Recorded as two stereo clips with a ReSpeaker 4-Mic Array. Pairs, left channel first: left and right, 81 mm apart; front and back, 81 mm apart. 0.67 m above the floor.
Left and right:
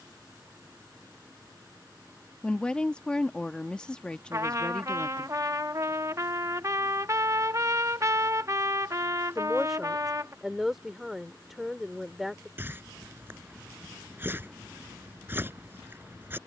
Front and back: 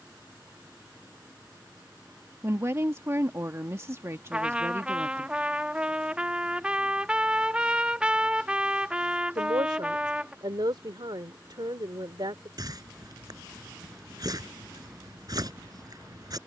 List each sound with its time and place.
2.4 s a woman speaking: 160° left
4.3 s a trumpet: 110° right
9.3 s a woman speaking: 175° right
12.6 s a whoosh: 150° right